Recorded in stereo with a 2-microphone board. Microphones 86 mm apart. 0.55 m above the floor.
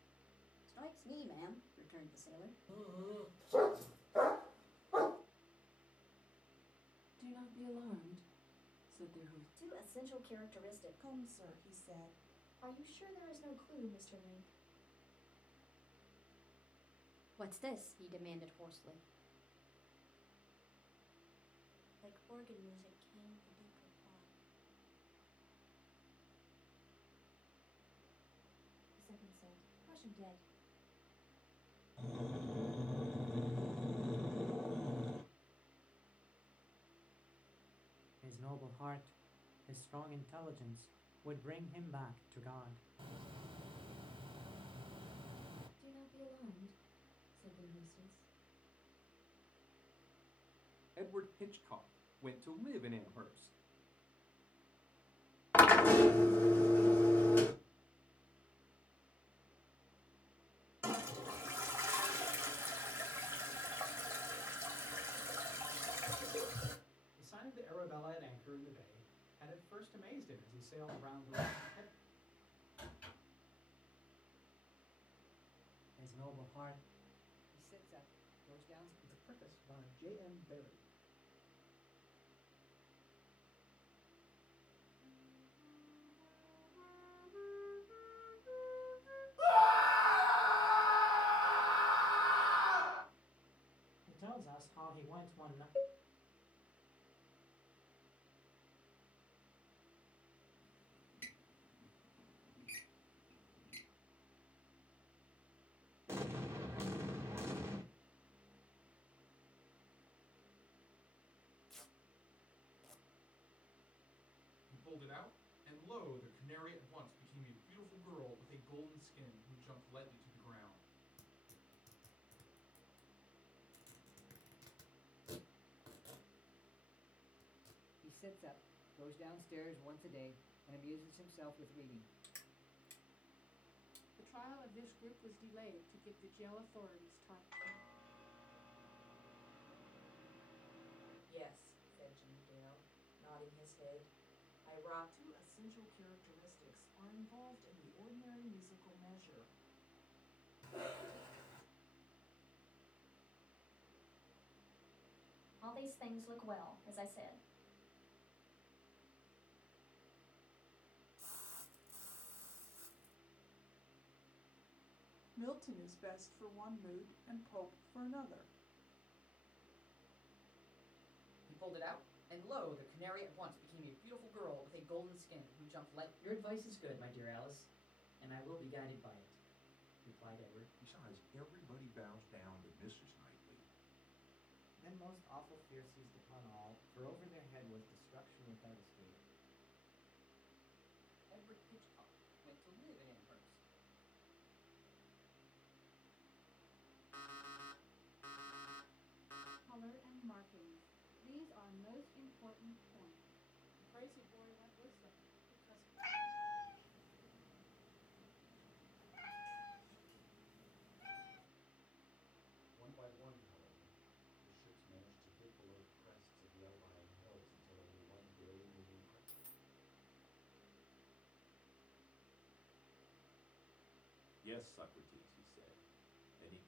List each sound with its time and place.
0.7 s a woman speaking: 40° left (ahead or behind), 1.2 m
2.7 s a dog barking: centre (ahead or behind), 0.9 m
7.2 s a woman speaking: 10° right (ahead or behind), 0.9 m
9.6 s a woman speaking: 25° left (ahead or behind), 2.0 m
11.0 s a woman speaking: 35° right (ahead or behind), 0.8 m
12.6 s a woman speaking: 70° left (ahead or behind), 2.0 m
17.4 s a woman speaking: 10° right (ahead or behind), 0.7 m
22.0 s a woman speaking: centre (ahead or behind), 0.9 m
29.0 s a woman speaking: 15° right (ahead or behind), 1.5 m
32.0 s breathing: 5° left (ahead or behind), 0.8 m
38.2 s a man speaking: 20° right (ahead or behind), 0.6 m
43.0 s a hiss: 80° right, 0.6 m
45.8 s a woman speaking: 50° left (ahead or behind), 1.9 m
51.0 s a man speaking: 25° right (ahead or behind), 0.6 m
55.5 s a drill: 20° left (ahead or behind), 0.9 m
60.8 s a toilet flushing: 25° right (ahead or behind), 0.7 m
67.2 s a man speaking: centre (ahead or behind), 1.7 m
70.9 s a cupboard door: 15° left (ahead or behind), 2.5 m
76.0 s a man speaking: 30° left (ahead or behind), 1.3 m
77.5 s a man speaking: centre (ahead or behind), 0.8 m
79.0 s a man speaking: 30° left (ahead or behind), 0.9 m
85.0 s a flute: centre (ahead or behind), 1.0 m
89.4 s a scream: 50° left (ahead or behind), 2 m
94.1 s a man speaking: 50° left (ahead or behind), 1.2 m
95.8 s a cowbell: 20° left (ahead or behind), 0.9 m
100.6 s a squeak: 25° left (ahead or behind), 1.2 m
106.1 s an explosion: 30° right (ahead or behind), 0.7 m
111.7 s tearing paper: 5° left (ahead or behind), 0.5 m
114.7 s a man speaking: 15° left (ahead or behind), 2 m
121.2 s tearing paper: 45° right (ahead or behind), 1.3 m
128.0 s a man speaking: 20° left (ahead or behind), 0.6 m
132.2 s crushing: 30° left (ahead or behind), 1.4 m
134.2 s a woman speaking: 25° left (ahead or behind), 0.8 m
137.5 s a microwave: 10° left (ahead or behind), 1.4 m
141.3 s a woman speaking: 70° left (ahead or behind), 1.9 m
145.1 s a woman speaking: 35° left (ahead or behind), 1.6 m
150.6 s a cough: 60° left (ahead or behind), 2.5 m
155.6 s a woman speaking: 20° left (ahead or behind), 2 m
161.2 s a splash: 30° right (ahead or behind), 0.5 m
165.4 s a woman speaking: 35° left (ahead or behind), 1.0 m
171.5 s a man speaking: 30° right (ahead or behind), 1.0 m
176.2 s a man speaking: 60° left (ahead or behind), 1.7 m
180.8 s a man speaking: 20° left (ahead or behind), 1.1 m
184.8 s a man speaking: 25° left (ahead or behind), 1.2 m
191.3 s a man speaking: 25° left (ahead or behind), 2 m
197.1 s an alarm clock: 25° left (ahead or behind), 0.8 m
199.7 s a woman speaking: 15° left (ahead or behind), 0.7 m
203.8 s a woman speaking: 40° left (ahead or behind), 1.0 m
206.0 s a cat meowing: 40° left (ahead or behind), 0.8 m
212.8 s a man speaking: 55° left (ahead or behind), 2 m
219.3 s a dropped coin: 60° left (ahead or behind), 1.3 m
224.4 s a man speaking: 35° left (ahead or behind), 1.0 m